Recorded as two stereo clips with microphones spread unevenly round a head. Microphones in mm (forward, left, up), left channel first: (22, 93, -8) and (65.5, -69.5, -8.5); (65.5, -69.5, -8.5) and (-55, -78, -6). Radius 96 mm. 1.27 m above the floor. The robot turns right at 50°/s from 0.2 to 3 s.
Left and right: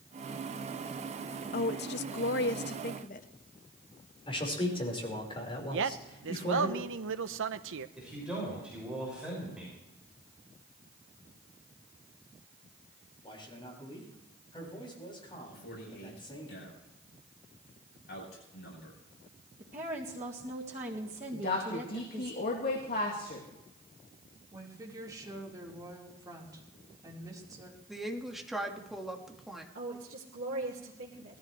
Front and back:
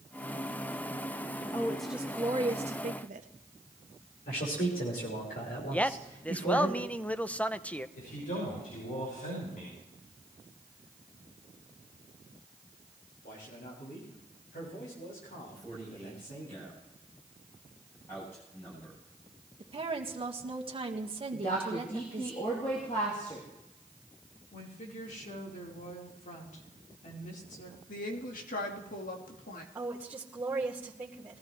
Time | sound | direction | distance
1.5 | a woman speaking | 80° left | 0.8 m
4.3 | a man speaking | 45° left | 5 m
5.7 | a man speaking | 75° right | 0.9 m
8.0 | a man speaking | 10° left | 6 m
13.2 | a man speaking | 45° left | 6.5 m
15.5 | a man speaking | 80° left | 8.5 m
19.6 | a woman speaking | 135° right | 1.7 m
21.3 | a woman speaking | 70° left | 2 m
24.5 | a woman speaking | 5° right | 4 m
27.9 | a woman speaking | 15° left | 2.0 m
29.8 | a woman speaking | 105° right | 2.5 m